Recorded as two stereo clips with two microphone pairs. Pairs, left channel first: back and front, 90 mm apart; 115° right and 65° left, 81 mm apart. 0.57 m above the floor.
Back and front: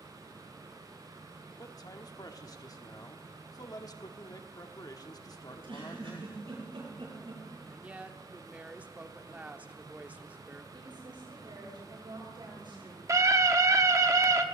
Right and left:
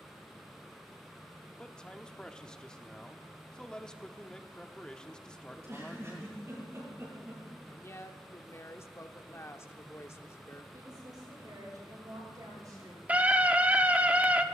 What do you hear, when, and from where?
1.6 s a man speaking: 170° left, 1.0 m
5.5 s a giggle: 10° left, 8.5 m
7.7 s a woman speaking: 70° right, 1.0 m
10.7 s a woman speaking: 25° left, 9 m
13.1 s a scream: 5° left, 1.1 m